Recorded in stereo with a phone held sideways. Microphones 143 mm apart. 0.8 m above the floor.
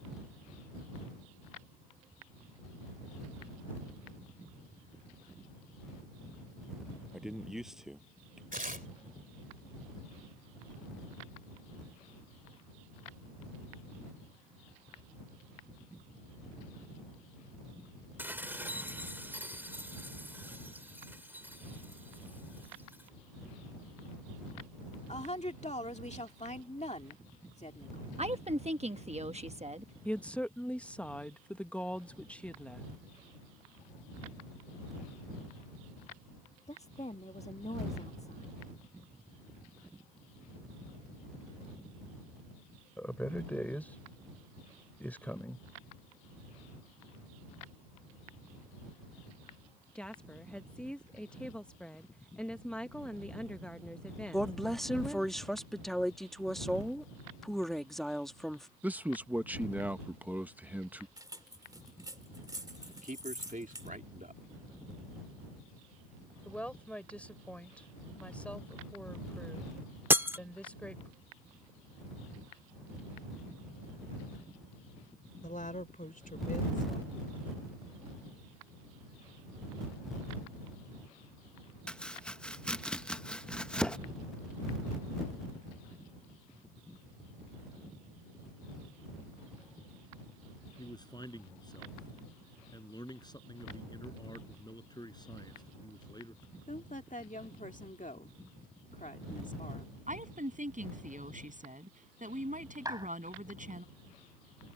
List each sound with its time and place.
7.1 s a man speaking: 5° right (ahead or behind)
8.5 s tearing paper: 75° right (ahead or behind)
18.2 s dishes clattering: 15° right (ahead or behind)
25.1 s a woman speaking: 50° left (ahead or behind)
28.2 s a woman speaking: 50° right (ahead or behind)
30.1 s a woman speaking: 10° left (ahead or behind)
36.7 s a woman speaking: 50° left (ahead or behind)
43.0 s a man speaking: 10° left (ahead or behind)
50.0 s a woman speaking: 5° left (ahead or behind)
54.3 s a woman speaking: 5° left (ahead or behind)
58.8 s a man speaking: 10° right (ahead or behind)
61.2 s keys jangling: 25° right (ahead or behind)
62.9 s a man speaking: 70° right (ahead or behind)
66.5 s a woman speaking: 10° left (ahead or behind)
70.1 s breaking glass: 15° right (ahead or behind)
75.4 s a woman speaking: 70° left (ahead or behind)
81.9 s chopping: 5° left (ahead or behind)
90.8 s a man speaking: 30° left (ahead or behind)
96.7 s a woman speaking: 65° left (ahead or behind)
100.1 s a woman speaking: 65° right (ahead or behind)
102.8 s a clap: 25° right (ahead or behind)